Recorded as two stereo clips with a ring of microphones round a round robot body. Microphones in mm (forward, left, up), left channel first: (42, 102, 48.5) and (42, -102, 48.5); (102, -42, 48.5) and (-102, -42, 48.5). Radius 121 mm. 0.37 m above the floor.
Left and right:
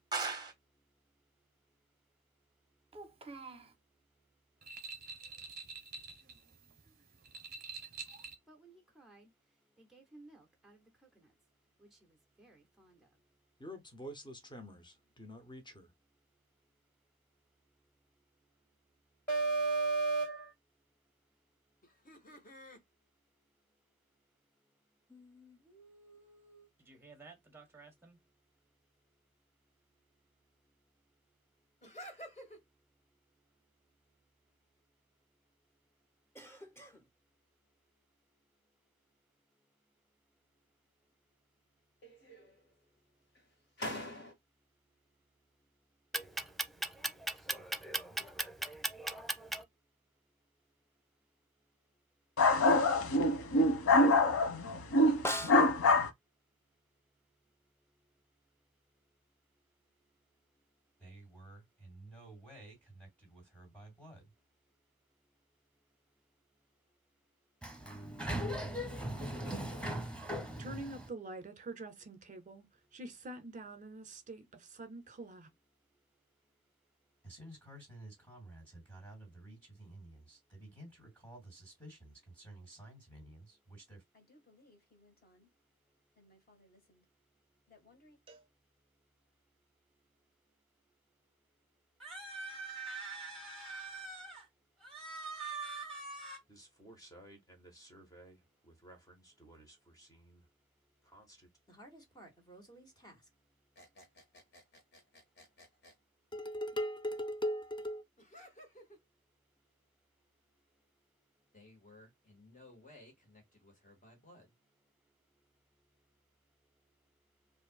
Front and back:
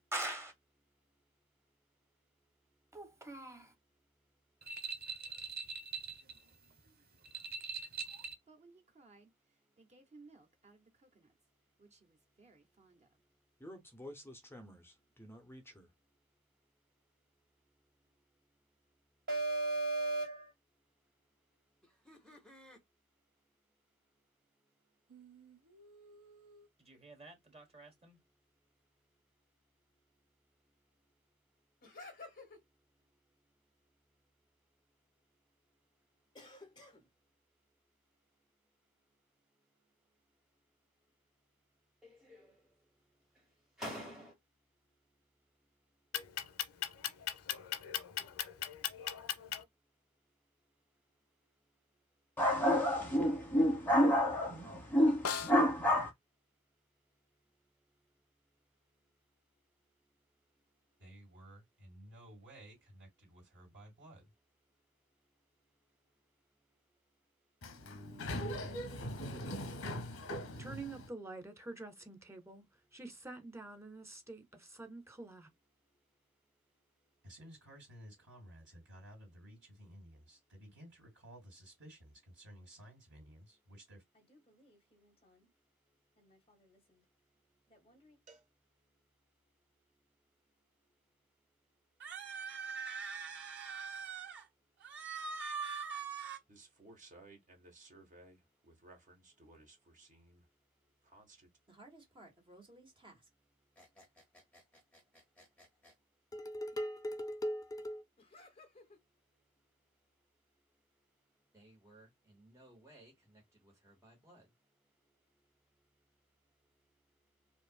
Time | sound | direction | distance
0.1 | a clap | 120° right | 1.1 m
2.9 | a child speaking | 115° right | 1.0 m
4.6 | a rattle | 140° right | 0.9 m
8.5 | a woman speaking | 175° right | 0.9 m
13.6 | a man speaking | 60° left | 0.8 m
19.3 | an alarm | 170° left | 2.5 m
21.8 | laughter | 85° left | 1.3 m
25.1 | singing | 165° left | 0.6 m
26.8 | a man speaking | 160° right | 1.7 m
31.8 | laughter | 40° left | 2 m
36.4 | a cough | 30° left | 0.9 m
42.0 | a door slam | 90° left | 1.7 m
46.1 | ticking | straight ahead | 0.6 m
52.4 | a dog barking | 80° left | 0.7 m
55.2 | a snare drum | 10° left | 0.6 m
61.0 | a man speaking | 170° left | 2.5 m
67.6 | a sliding door | 5° left | 0.9 m
70.6 | a woman speaking | 110° right | 1.1 m
77.2 | a man speaking | 170° left | 2.5 m
84.1 | a woman speaking | 60° left | 1.6 m
88.3 | a cowbell | 145° right | 1.0 m
92.0 | a scream | straight behind | 2.5 m
96.5 | a man speaking | 155° left | 1.3 m
101.7 | a woman speaking | 140° left | 1.5 m
103.8 | a squeak | 85° left | 1.4 m
106.3 | dishes clattering | 50° left | 0.5 m
108.2 | laughter | 55° left | 1.4 m
111.5 | a man speaking | 110° left | 1.5 m